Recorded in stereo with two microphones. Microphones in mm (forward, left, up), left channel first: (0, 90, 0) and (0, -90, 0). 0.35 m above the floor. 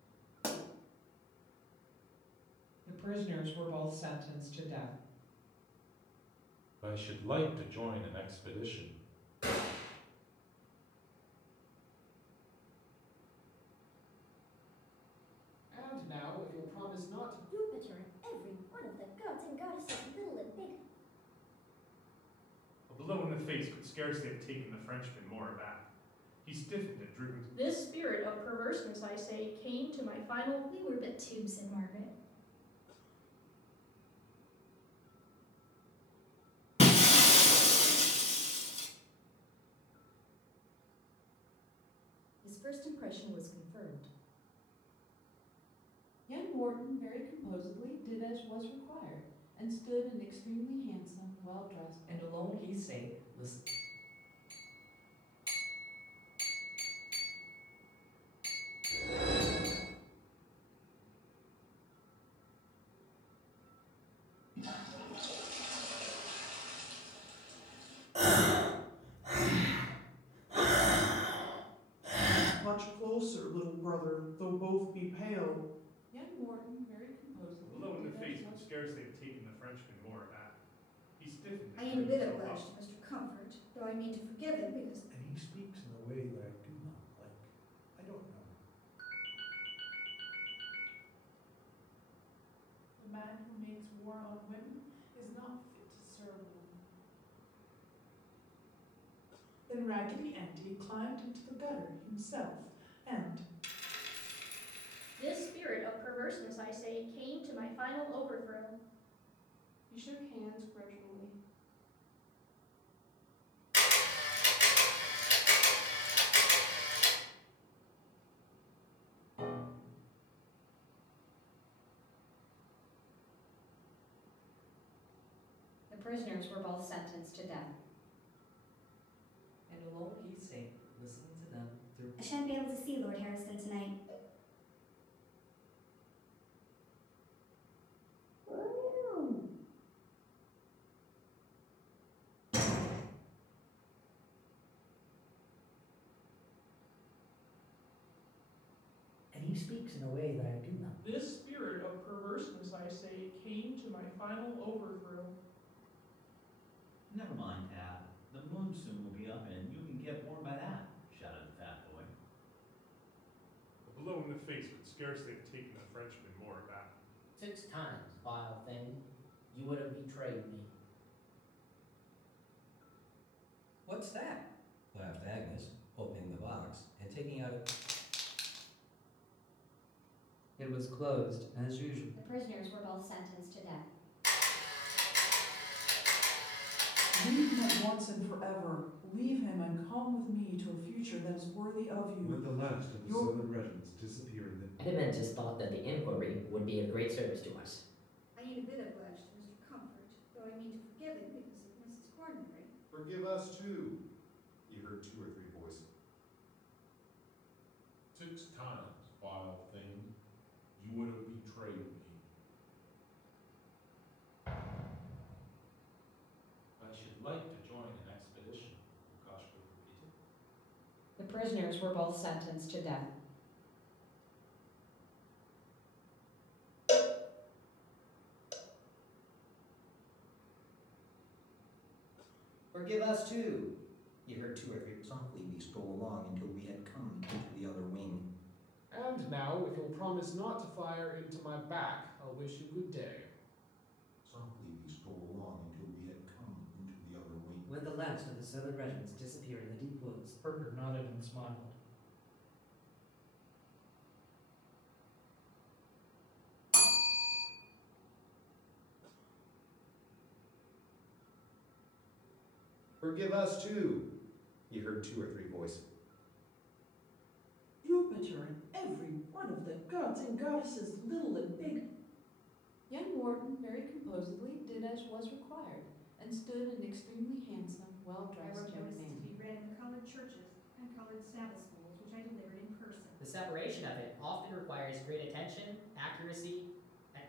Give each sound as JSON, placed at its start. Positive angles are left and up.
{"t": 0.4, "sound": "a pop", "side_deg": -15, "distance_m": 0.9}
{"t": 2.9, "sound": "a woman speaking", "side_deg": -45, "distance_m": 1.5}
{"t": 6.8, "sound": "a man speaking", "side_deg": -30, "distance_m": 1.0}
{"t": 9.4, "sound": "a gunshot", "side_deg": 85, "distance_m": 1.3}
{"t": 15.7, "sound": "a man speaking", "side_deg": 25, "distance_m": 2.0}
{"t": 17.5, "sound": "a woman speaking", "side_deg": 10, "distance_m": 1.0}
{"t": 19.9, "sound": "tearing paper", "side_deg": -55, "distance_m": 2.0}
{"t": 22.9, "sound": "a man speaking", "side_deg": -5, "distance_m": 1.4}
{"t": 27.6, "sound": "a woman speaking", "side_deg": 20, "distance_m": 1.2}
{"t": 30.7, "sound": "a woman speaking", "side_deg": 35, "distance_m": 1.2}
{"t": 36.8, "sound": "breaking glass", "side_deg": 35, "distance_m": 0.5}
{"t": 42.4, "sound": "a woman speaking", "side_deg": -30, "distance_m": 1.0}
{"t": 46.3, "sound": "a woman speaking", "side_deg": 50, "distance_m": 1.7}
{"t": 52.1, "sound": "a man speaking", "side_deg": -45, "distance_m": 2.0}
{"t": 53.7, "sound": "a clink", "side_deg": -30, "distance_m": 2.5}
{"t": 58.9, "sound": "a whoosh", "side_deg": -75, "distance_m": 0.6}
{"t": 64.6, "sound": "a toilet flushing", "side_deg": -50, "distance_m": 1.3}
{"t": 68.2, "sound": "a gasp", "side_deg": -40, "distance_m": 0.7}
{"t": 72.6, "sound": "a woman speaking", "side_deg": 35, "distance_m": 0.9}
{"t": 76.1, "sound": "a woman speaking", "side_deg": 10, "distance_m": 1.7}
{"t": 77.6, "sound": "a man speaking", "side_deg": 10, "distance_m": 1.3}
{"t": 81.8, "sound": "a woman speaking", "side_deg": 15, "distance_m": 1.4}
{"t": 85.1, "sound": "a man speaking", "side_deg": -5, "distance_m": 1.3}
{"t": 89.0, "sound": "a ringtone", "side_deg": -25, "distance_m": 0.8}
{"t": 93.0, "sound": "a woman speaking", "side_deg": 45, "distance_m": 1.3}
{"t": 99.7, "sound": "a woman speaking", "side_deg": -35, "distance_m": 1.5}
{"t": 103.6, "sound": "a dropped coin", "side_deg": 80, "distance_m": 0.9}
{"t": 105.2, "sound": "a woman speaking", "side_deg": 5, "distance_m": 1.5}
{"t": 109.9, "sound": "a woman speaking", "side_deg": 5, "distance_m": 1.5}
{"t": 113.7, "sound": "a camera shutter", "side_deg": 85, "distance_m": 1.2}
{"t": 119.4, "sound": "a piano", "side_deg": -55, "distance_m": 1.0}
{"t": 125.9, "sound": "a woman speaking", "side_deg": 10, "distance_m": 1.4}
{"t": 129.7, "sound": "a man speaking", "side_deg": -55, "distance_m": 2.0}
{"t": 132.2, "sound": "a woman speaking", "side_deg": -50, "distance_m": 1.7}
{"t": 134.1, "sound": "a cowbell", "side_deg": 60, "distance_m": 1.4}
{"t": 138.5, "sound": "a cat meowing", "side_deg": -35, "distance_m": 1.0}
{"t": 142.5, "sound": "a door slam", "side_deg": -30, "distance_m": 2.0}
{"t": 149.3, "sound": "a man speaking", "side_deg": 10, "distance_m": 0.9}
{"t": 151.0, "sound": "a woman speaking", "side_deg": 30, "distance_m": 1.6}
{"t": 157.1, "sound": "a man speaking", "side_deg": -10, "distance_m": 2.0}
{"t": 163.9, "sound": "a man speaking", "side_deg": -25, "distance_m": 0.9}
{"t": 167.4, "sound": "a man speaking", "side_deg": 25, "distance_m": 2.0}
{"t": 173.9, "sound": "a man speaking", "side_deg": -50, "distance_m": 1.3}
{"t": 177.7, "sound": "a pop", "side_deg": 0, "distance_m": 1.1}
{"t": 180.6, "sound": "a man speaking", "side_deg": 0, "distance_m": 1.1}
{"t": 182.2, "sound": "a woman speaking", "side_deg": 40, "distance_m": 2.0}
{"t": 184.2, "sound": "a camera shutter", "side_deg": 70, "distance_m": 1.2}
{"t": 187.1, "sound": "a woman speaking", "side_deg": 25, "distance_m": 2.0}
{"t": 192.2, "sound": "a man speaking", "side_deg": -55, "distance_m": 1.7}
{"t": 194.8, "sound": "a man speaking", "side_deg": 25, "distance_m": 0.9}
{"t": 198.4, "sound": "a woman speaking", "side_deg": -10, "distance_m": 1.9}
{"t": 202.9, "sound": "a man speaking", "side_deg": 25, "distance_m": 2.0}
{"t": 208.2, "sound": "a man speaking", "side_deg": -55, "distance_m": 1.9}
{"t": 214.5, "sound": "an explosion", "side_deg": 15, "distance_m": 0.7}
{"t": 216.8, "sound": "a man speaking", "side_deg": 30, "distance_m": 2.0}
{"t": 221.2, "sound": "a woman speaking", "side_deg": 30, "distance_m": 1.0}
{"t": 226.9, "sound": "a cowbell", "side_deg": 40, "distance_m": 0.6}
{"t": 232.7, "sound": "a man speaking", "side_deg": -40, "distance_m": 1.4}
{"t": 235.0, "sound": "a man speaking", "side_deg": 5, "distance_m": 1.1}
{"t": 237.2, "sound": "a microwave", "side_deg": 60, "distance_m": 1.3}
{"t": 238.9, "sound": "a man speaking", "side_deg": -15, "distance_m": 0.9}
{"t": 244.2, "sound": "a man speaking", "side_deg": -25, "distance_m": 2.0}
{"t": 247.7, "sound": "a man speaking", "side_deg": 5, "distance_m": 1.0}
{"t": 250.4, "sound": "a man speaking", "side_deg": -10, "distance_m": 1.7}
{"t": 256.7, "sound": "a bell", "side_deg": 50, "distance_m": 1.2}
{"t": 263.0, "sound": "a man speaking", "side_deg": -25, "distance_m": 1.1}
{"t": 267.8, "sound": "a woman speaking", "side_deg": -15, "distance_m": 1.1}
{"t": 272.9, "sound": "a woman speaking", "side_deg": 25, "distance_m": 1.0}
{"t": 278.4, "sound": "a woman speaking", "side_deg": -65, "distance_m": 2.5}
{"t": 283.2, "sound": "a man speaking", "side_deg": -20, "distance_m": 1.2}